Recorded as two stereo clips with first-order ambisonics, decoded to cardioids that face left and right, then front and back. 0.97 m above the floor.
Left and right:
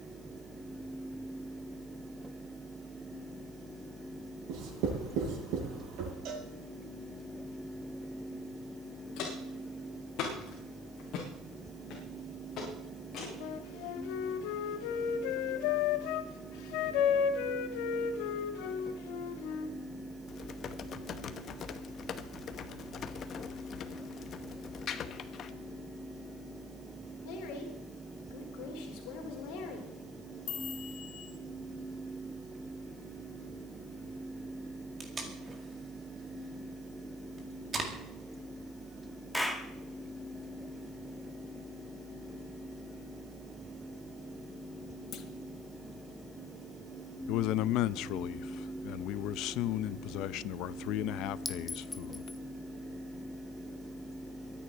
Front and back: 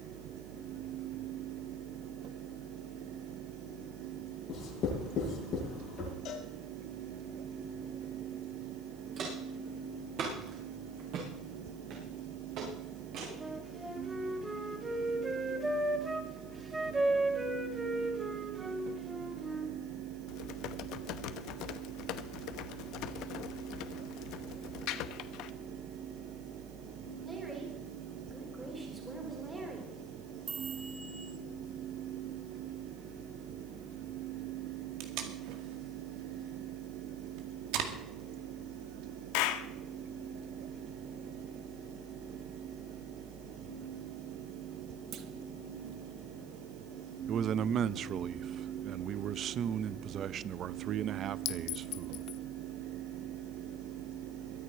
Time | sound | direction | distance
4.5 | writing | 60° right | 9 m
6.2 | a cowbell | 50° right | 2.5 m
9.2 | footsteps | 130° left | 5 m
13.4 | a flute | 100° left | 1.5 m
20.3 | typing on a keyboard | 35° left | 0.9 m
27.2 | a woman speaking | 100° left | 3.5 m
30.5 | a chime | 115° left | 3 m
35.0 | tape being pulled | 160° right | 2 m
39.3 | a clap | straight ahead | 1.3 m
45.1 | a clunk | 135° left | 1.2 m
47.3 | a man speaking | 125° left | 0.5 m
51.5 | a clink | 15° left | 0.6 m